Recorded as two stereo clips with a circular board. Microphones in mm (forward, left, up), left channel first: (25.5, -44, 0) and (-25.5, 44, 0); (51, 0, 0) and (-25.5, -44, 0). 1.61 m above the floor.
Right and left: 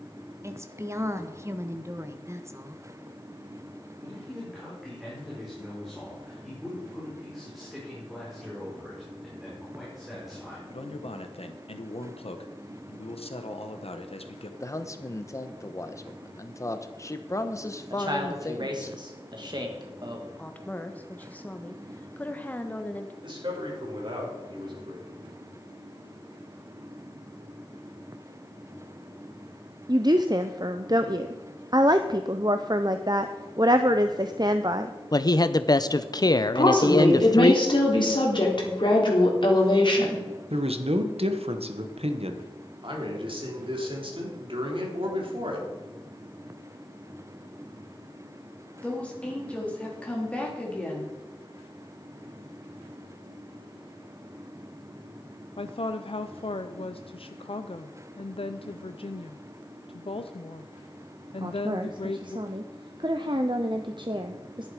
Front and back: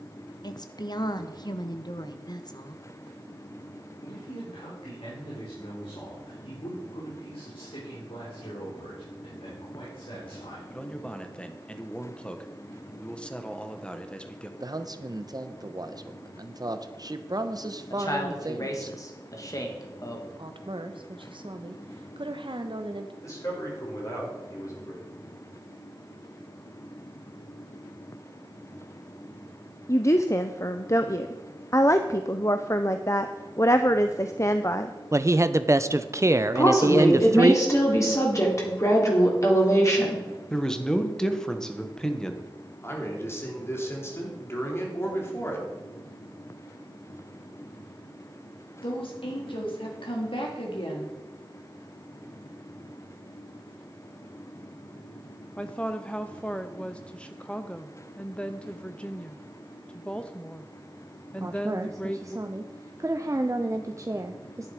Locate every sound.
0.4 s a woman speaking: 60° left, 1.1 m
4.0 s a man speaking: 35° left, 4.5 m
10.7 s a man speaking: 50° right, 1.2 m
14.6 s a man speaking: 115° right, 0.9 m
17.9 s a man speaking: 80° left, 1.6 m
20.4 s a woman speaking: 135° right, 1.3 m
23.2 s a man speaking: 85° left, 6 m
29.9 s a woman speaking: 80° left, 0.6 m
35.1 s a man speaking: 100° right, 0.6 m
36.5 s a woman speaking: 25° right, 3.5 m
40.5 s a man speaking: 115° left, 1.3 m
42.8 s a man speaking: 90° left, 3 m
48.8 s a woman speaking: 20° left, 3.5 m
55.6 s a woman speaking: 45° right, 0.6 m
61.4 s a woman speaking: 160° left, 0.6 m